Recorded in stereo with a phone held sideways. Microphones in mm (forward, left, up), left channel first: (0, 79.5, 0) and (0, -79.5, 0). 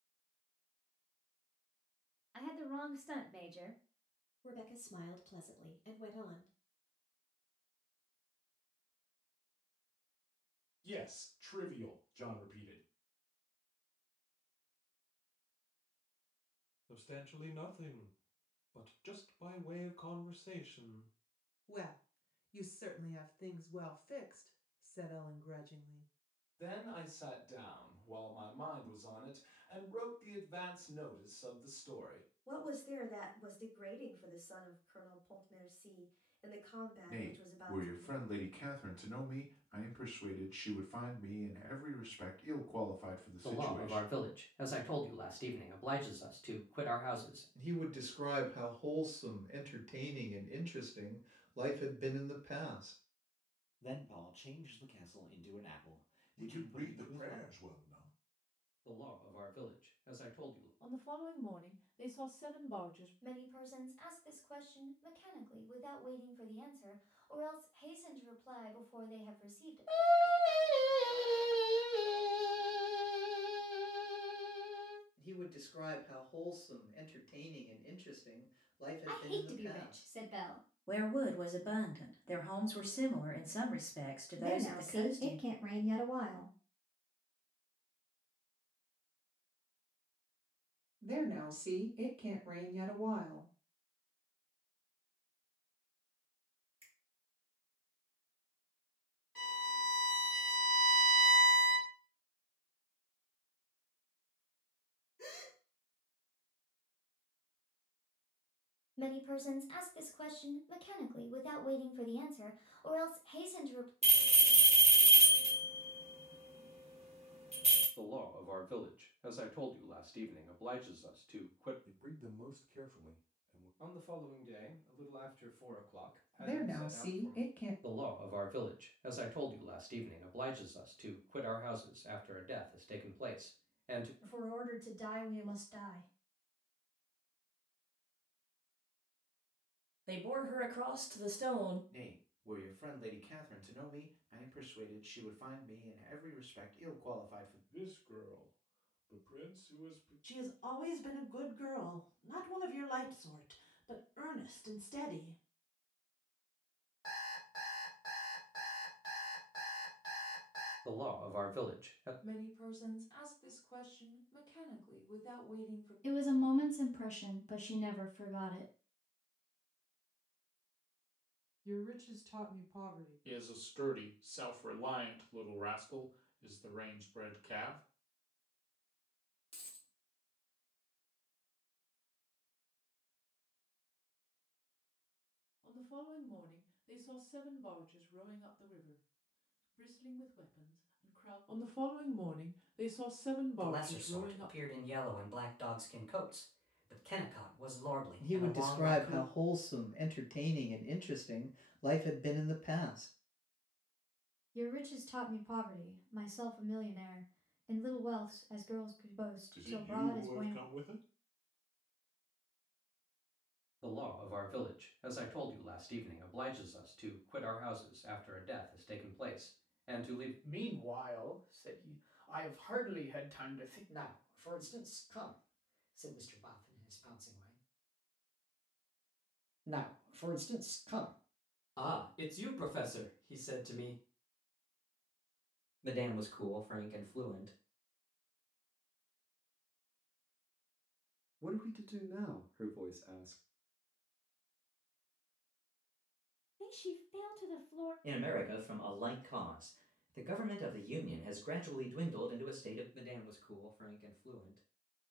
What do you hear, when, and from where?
2.3 s a woman speaking: 5° right (ahead or behind), 0.6 m
4.4 s a woman speaking: 50° left (ahead or behind), 0.8 m
10.8 s a man speaking: 25° left (ahead or behind), 1.6 m
16.9 s a man speaking: 40° left (ahead or behind), 0.7 m
21.7 s a woman speaking: 70° left (ahead or behind), 0.6 m
26.6 s a man speaking: 15° left (ahead or behind), 1.8 m
32.5 s a woman speaking: 10° left (ahead or behind), 1.6 m
37.1 s a man speaking: 20° left (ahead or behind), 1.4 m
43.4 s a man speaking: 15° left (ahead or behind), 0.9 m
47.5 s a man speaking: 50° right (ahead or behind), 0.8 m
53.8 s a man speaking: 45° left (ahead or behind), 0.6 m
56.4 s a man speaking: 45° right (ahead or behind), 1.5 m
58.9 s a man speaking: 60° left (ahead or behind), 0.9 m
60.8 s a woman speaking: 50° left (ahead or behind), 0.7 m
63.2 s a woman speaking: 10° left (ahead or behind), 1.8 m
69.9 s singing: 5° left (ahead or behind), 0.8 m
75.2 s a man speaking: 70° left (ahead or behind), 1.1 m
79.1 s a woman speaking: 45° right (ahead or behind), 1.3 m
80.9 s a woman speaking: 15° left (ahead or behind), 0.8 m
84.4 s a woman speaking: 5° right (ahead or behind), 0.8 m
91.0 s a woman speaking: 35° right (ahead or behind), 1.2 m
96.8 s a finger snap: 35° right (ahead or behind), 1.5 m
99.3 s a violin: 10° left (ahead or behind), 1.5 m
105.2 s a gasp: 80° left, 0.6 m
109.0 s a woman speaking: 35° left (ahead or behind), 0.7 m
114.0 s a bell: 40° right (ahead or behind), 0.5 m
118.0 s a man speaking: 10° right (ahead or behind), 1.1 m
121.8 s a man speaking: 55° right (ahead or behind), 0.7 m
123.8 s a man speaking: 50° right (ahead or behind), 1.4 m
126.4 s a woman speaking: 10° left (ahead or behind), 0.7 m
127.8 s a man speaking: 55° right (ahead or behind), 0.6 m
134.2 s a woman speaking: 20° left (ahead or behind), 1.8 m
140.1 s a woman speaking: 70° right (ahead or behind), 0.6 m
141.9 s a man speaking: 45° right (ahead or behind), 1.1 m
147.7 s a man speaking: 20° left (ahead or behind), 1.6 m
150.2 s a woman speaking: 55° left (ahead or behind), 1.0 m
157.0 s an alarm clock: 25° left (ahead or behind), 1.6 m
160.8 s a man speaking: 15° right (ahead or behind), 0.5 m
162.2 s a woman speaking: 25° left (ahead or behind), 1.1 m
166.0 s a woman speaking: 50° left (ahead or behind), 0.7 m
171.7 s a woman speaking: 20° right (ahead or behind), 0.7 m
173.2 s a man speaking: 45° right (ahead or behind), 1.4 m
179.5 s a dropped coin: 35° left (ahead or behind), 0.7 m
185.6 s a woman speaking: 65° left (ahead or behind), 1.4 m
191.5 s a woman speaking: 5° right (ahead or behind), 1.1 m
193.6 s a man speaking: 5° right (ahead or behind), 1.6 m
198.2 s a man speaking: 55° left (ahead or behind), 0.7 m
204.6 s a woman speaking: 15° right (ahead or behind), 0.8 m
209.6 s a man speaking: 40° right (ahead or behind), 1.0 m
213.8 s a man speaking: 5° right (ahead or behind), 0.7 m
220.4 s a man speaking: 20° right (ahead or behind), 1.3 m
223.9 s a man speaking: 30° left (ahead or behind), 1.4 m
229.7 s a man speaking: 40° right (ahead or behind), 0.5 m
231.8 s a man speaking: 25° left (ahead or behind), 1.0 m
235.8 s a man speaking: 45° left (ahead or behind), 1.3 m
241.4 s a man speaking: 15° right (ahead or behind), 0.5 m
246.6 s a woman speaking: 40° left (ahead or behind), 0.5 m
248.0 s a man speaking: 55° right (ahead or behind), 0.8 m
252.9 s a man speaking: 80° left, 1.2 m